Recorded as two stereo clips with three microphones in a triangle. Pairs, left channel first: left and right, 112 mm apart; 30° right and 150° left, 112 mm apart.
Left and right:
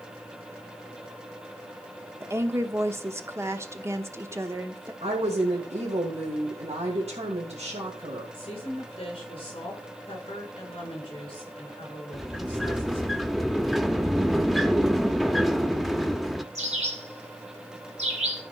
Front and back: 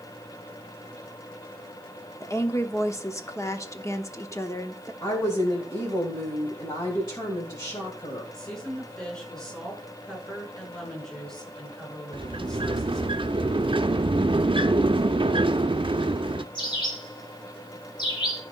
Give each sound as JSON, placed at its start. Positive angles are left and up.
{"t": 2.2, "sound": "a woman speaking", "azimuth_deg": -55, "distance_m": 1.0}
{"t": 5.0, "sound": "a woman speaking", "azimuth_deg": -80, "distance_m": 3.0}
{"t": 8.3, "sound": "a woman speaking", "azimuth_deg": 55, "distance_m": 6.0}
{"t": 12.1, "sound": "a sliding door", "azimuth_deg": 180, "distance_m": 0.6}
{"t": 16.6, "sound": "a bird", "azimuth_deg": -75, "distance_m": 4.0}